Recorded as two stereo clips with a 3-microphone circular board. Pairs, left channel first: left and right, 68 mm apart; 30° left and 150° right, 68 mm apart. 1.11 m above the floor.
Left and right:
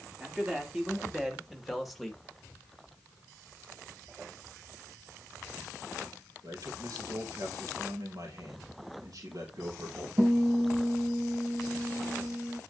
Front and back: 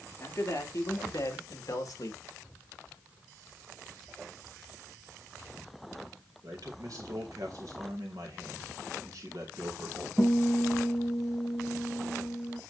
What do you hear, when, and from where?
0.2 s a man speaking: 20° right, 2.5 m; by 2.2 s 5° left, 1.7 m
6.4 s a man speaking: 120° right, 2.5 m
10.2 s a guitar: 60° right, 8.5 m